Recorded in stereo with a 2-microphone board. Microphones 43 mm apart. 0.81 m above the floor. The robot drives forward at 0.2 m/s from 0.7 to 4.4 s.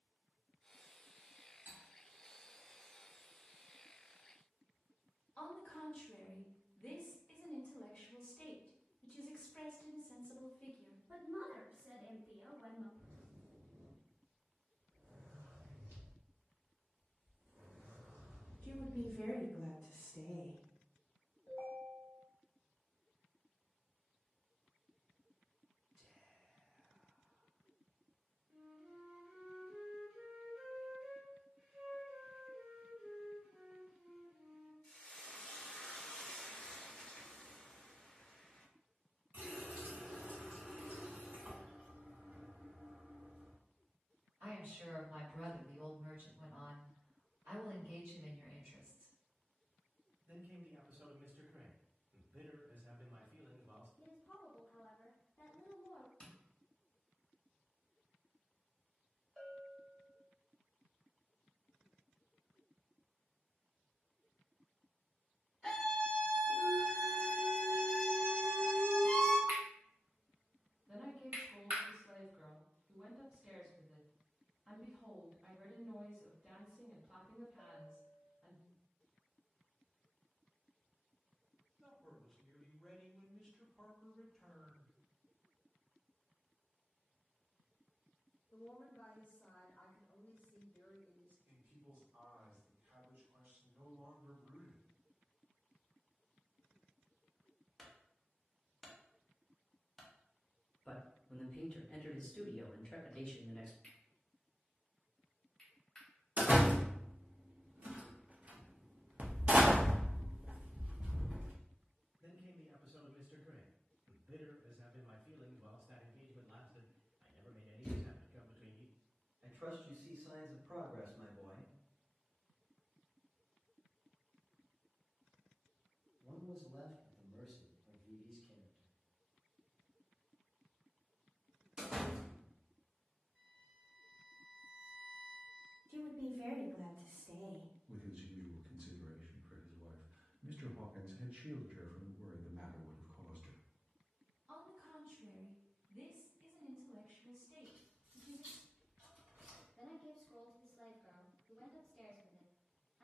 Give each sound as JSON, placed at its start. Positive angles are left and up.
{"t": 1.6, "sound": "cutlery clinking", "side_deg": -60, "distance_m": 1.0}
{"t": 5.4, "sound": "a woman speaking", "side_deg": 30, "distance_m": 0.8}
{"t": 11.1, "sound": "a woman speaking", "side_deg": -45, "distance_m": 1.8}
{"t": 12.9, "sound": "a zipper", "side_deg": -60, "distance_m": 1.4}
{"t": 18.6, "sound": "a woman speaking", "side_deg": 45, "distance_m": 0.9}
{"t": 21.5, "sound": "a ringtone", "side_deg": 40, "distance_m": 0.8}
{"t": 26.0, "sound": "whispering", "side_deg": -15, "distance_m": 1.2}
{"t": 28.5, "sound": "a flute", "side_deg": -20, "distance_m": 0.6}
{"t": 34.8, "sound": "frying", "side_deg": 30, "distance_m": 0.5}
{"t": 39.3, "sound": "a running tap", "side_deg": -60, "distance_m": 1.1}
{"t": 44.4, "sound": "a woman speaking", "side_deg": -55, "distance_m": 1.9}
{"t": 50.3, "sound": "a man speaking", "side_deg": -50, "distance_m": 0.8}
{"t": 54.0, "sound": "a woman speaking", "side_deg": 45, "distance_m": 0.5}
{"t": 56.2, "sound": "tapping", "side_deg": 20, "distance_m": 0.6}
{"t": 59.4, "sound": "a bell", "side_deg": 10, "distance_m": 0.7}
{"t": 65.6, "sound": "a scream", "side_deg": 20, "distance_m": 0.5}
{"t": 69.5, "sound": "cutlery clinking", "side_deg": -45, "distance_m": 0.8}
{"t": 70.9, "sound": "a woman speaking", "side_deg": -15, "distance_m": 0.8}
{"t": 77.6, "sound": "a bell", "side_deg": 25, "distance_m": 1.1}
{"t": 81.8, "sound": "a man speaking", "side_deg": 10, "distance_m": 1.0}
{"t": 88.5, "sound": "a woman speaking", "side_deg": 45, "distance_m": 0.7}
{"t": 91.5, "sound": "a man speaking", "side_deg": -50, "distance_m": 1.2}
{"t": 97.8, "sound": "a clunk", "side_deg": 5, "distance_m": 0.6}
{"t": 100.8, "sound": "a man speaking", "side_deg": 25, "distance_m": 0.7}
{"t": 103.8, "sound": "cutlery clinking", "side_deg": 10, "distance_m": 1.0}
{"t": 106.4, "sound": "a door slam", "side_deg": -35, "distance_m": 0.6}
{"t": 112.2, "sound": "a man speaking", "side_deg": -35, "distance_m": 1.0}
{"t": 117.8, "sound": "a thud", "side_deg": 45, "distance_m": 0.8}
{"t": 119.4, "sound": "a man speaking", "side_deg": -50, "distance_m": 1.5}
{"t": 126.2, "sound": "a man speaking", "side_deg": -5, "distance_m": 0.8}
{"t": 131.8, "sound": "a door slam", "side_deg": -15, "distance_m": 0.5}
{"t": 133.3, "sound": "a violin", "side_deg": -15, "distance_m": 1.2}
{"t": 135.9, "sound": "a woman speaking", "side_deg": -65, "distance_m": 1.3}
{"t": 137.9, "sound": "a man speaking", "side_deg": -25, "distance_m": 0.6}
{"t": 144.5, "sound": "a woman speaking", "side_deg": -30, "distance_m": 1.5}
{"t": 147.7, "sound": "keys jangling", "side_deg": -60, "distance_m": 1.7}
{"t": 149.8, "sound": "a woman speaking", "side_deg": 20, "distance_m": 1.1}